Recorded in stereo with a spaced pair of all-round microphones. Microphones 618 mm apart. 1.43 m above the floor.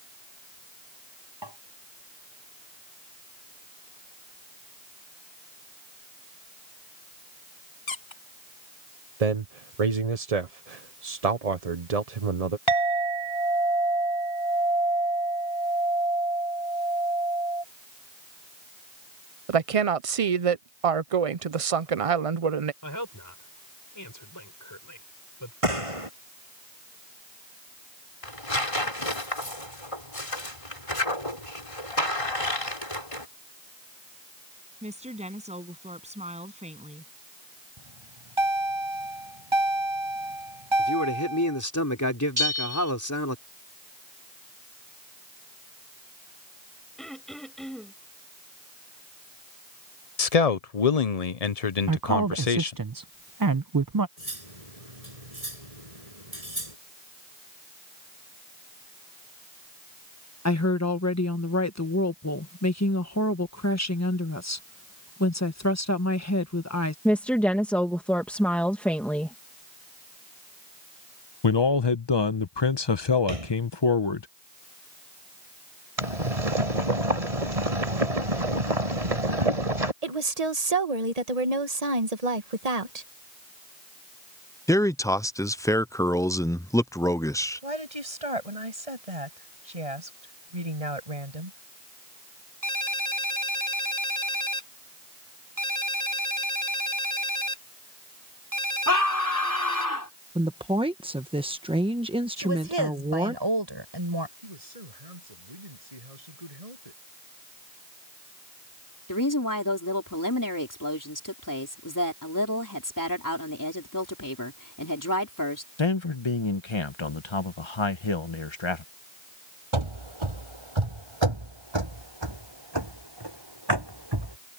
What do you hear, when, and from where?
1.4 s tapping: 40° right (ahead or behind)
7.9 s a squeak: 50° left (ahead or behind)
9.2 s a man speaking: 75° right (ahead or behind)
12.7 s a clink: 45° left (ahead or behind)
19.5 s a woman speaking: 60° right (ahead or behind)
22.8 s a woman speaking: 30° left (ahead or behind)
25.6 s a gunshot: 55° right (ahead or behind)
28.2 s tearing paper: 60° left (ahead or behind)
34.8 s a woman speaking: 10° right (ahead or behind)
37.8 s a bell: 50° right (ahead or behind)
40.8 s a man speaking: 30° left (ahead or behind)
42.4 s a bell: 45° right (ahead or behind)
47.0 s throat clearing: centre (ahead or behind)
50.2 s a man speaking: 75° left (ahead or behind)
51.9 s a woman speaking: 35° right (ahead or behind)
54.2 s cutlery clinking: 70° right (ahead or behind)
60.5 s a woman speaking: 25° left (ahead or behind)
67.0 s a woman speaking: centre (ahead or behind)
71.4 s a man speaking: 45° left (ahead or behind)
73.3 s a thud: 60° right (ahead or behind)
76.0 s boiling: 70° right (ahead or behind)
80.0 s a woman speaking: 80° right
84.7 s a man speaking: 5° left (ahead or behind)
87.6 s a woman speaking: 65° right (ahead or behind)
92.6 s a ringtone: 70° right (ahead or behind)
98.9 s a scream: 30° left (ahead or behind)
100.3 s a woman speaking: 10° right (ahead or behind)
102.4 s a woman speaking: 40° right (ahead or behind)
104.4 s a man speaking: 70° right (ahead or behind)
109.1 s a woman speaking: 30° left (ahead or behind)
115.8 s a man speaking: 50° left (ahead or behind)
119.7 s running footsteps: 50° right (ahead or behind); by 124.3 s 40° right (ahead or behind)